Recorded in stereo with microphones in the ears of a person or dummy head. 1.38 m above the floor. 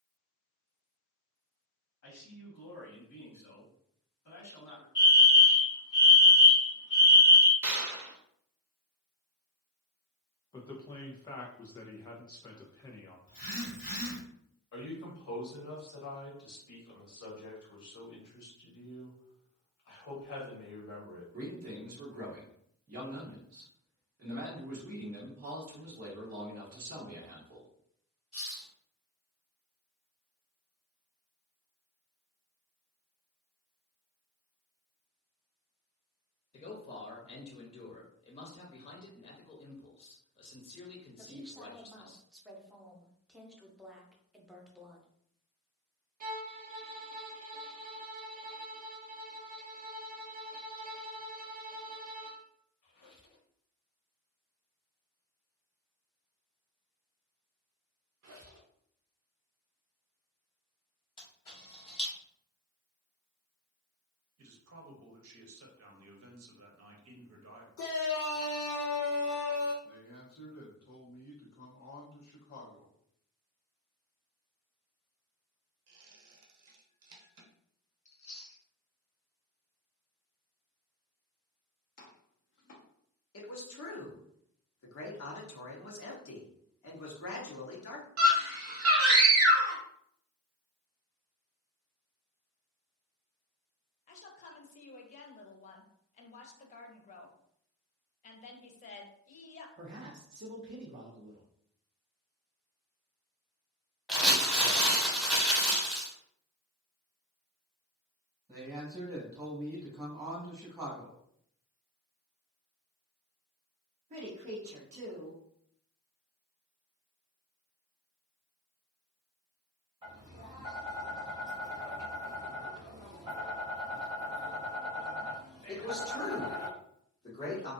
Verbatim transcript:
I see you glory in being so, but I shall not. But the plain fact was that he hadn't spent a penny on it. Are you composed enough, said I, to speak on a subject which so interested you? I hope heaven may remember it. Green things were growing, young onions, and the man who was weeding them paused from his labor long enough to sell me a handful. To go far and to endure, it must have behind it an ethical impulse, a sincerely conceived righteousness. Spread foam, tinged with black and burnt blood. It is probable that she has set down the events of that night in her diary. They answered and told me to come on to Chicago. It was true. The great auditorium was empty and was gradually dark. I shall come and see you again, little one, and watch the garden grow. And then he said, yeah. Perhaps Sybil pity Rob a little. They answered and told me to come on to Chicago. Pretty creature, too. It was true. The great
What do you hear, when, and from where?
2.0 s a man speaking: 55° left (ahead or behind), 1.3 m
5.0 s a fire alarm: 20° left (ahead or behind), 1.5 m
7.6 s a clap: 10° right (ahead or behind), 0.7 m
10.5 s a man speaking: 15° left (ahead or behind), 0.6 m
13.3 s a phone buzzing: 25° left (ahead or behind), 1.7 m
14.7 s a man speaking: 60° left (ahead or behind), 1.3 m
21.3 s a man speaking: 45° right (ahead or behind), 0.7 m
28.3 s a hiss: 30° left (ahead or behind), 1.4 m
36.5 s a man speaking: 35° left (ahead or behind), 0.7 m
41.2 s a woman speaking: centre (ahead or behind), 0.6 m
46.2 s a violin: 45° right (ahead or behind), 0.5 m
52.8 s a squeak: 70° left (ahead or behind), 1.1 m
58.2 s a squeak: 50° right (ahead or behind), 0.7 m
61.2 s a camera shutter: 35° left (ahead or behind), 0.9 m
64.4 s a man speaking: 65° right (ahead or behind), 0.7 m
67.8 s a shout: 75° left (ahead or behind), 0.7 m
69.8 s a man speaking: 50° left (ahead or behind), 0.9 m
75.9 s a squeak: 65° right (ahead or behind), 0.7 m
78.0 s chewing: 25° left (ahead or behind), 0.5 m
82.0 s chopping: 50° left (ahead or behind), 0.9 m
83.3 s a man speaking: 65° left (ahead or behind), 0.9 m
88.2 s a scream: 70° right (ahead or behind), 0.8 m
94.1 s a woman speaking: 45° left (ahead or behind), 0.7 m
99.8 s a man speaking: 40° right (ahead or behind), 0.5 m
104.1 s crumpling: 5° left (ahead or behind), 0.7 m
108.5 s a man speaking: 10° right (ahead or behind), 0.9 m
114.1 s a woman speaking: 35° right (ahead or behind), 0.6 m
120.0 s tapping: 20° right (ahead or behind), 0.9 m
125.7 s a man speaking: 25° left (ahead or behind), 1.3 m